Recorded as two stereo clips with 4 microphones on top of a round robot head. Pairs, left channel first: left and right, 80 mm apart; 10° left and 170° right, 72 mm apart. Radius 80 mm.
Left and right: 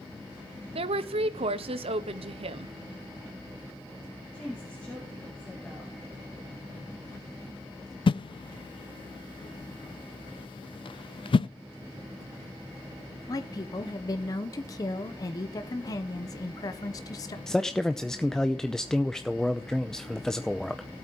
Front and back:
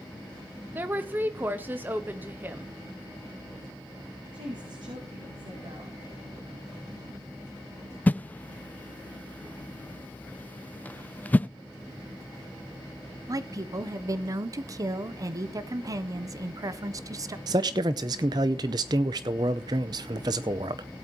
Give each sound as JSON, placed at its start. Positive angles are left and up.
{"t": 0.8, "sound": "a woman speaking", "azimuth_deg": -100, "distance_m": 0.8}
{"t": 4.3, "sound": "a woman speaking", "azimuth_deg": 170, "distance_m": 2.5}
{"t": 8.1, "sound": "a whoosh", "azimuth_deg": 80, "distance_m": 0.5}
{"t": 13.3, "sound": "a woman speaking", "azimuth_deg": 145, "distance_m": 0.9}
{"t": 17.5, "sound": "a man speaking", "azimuth_deg": 175, "distance_m": 0.5}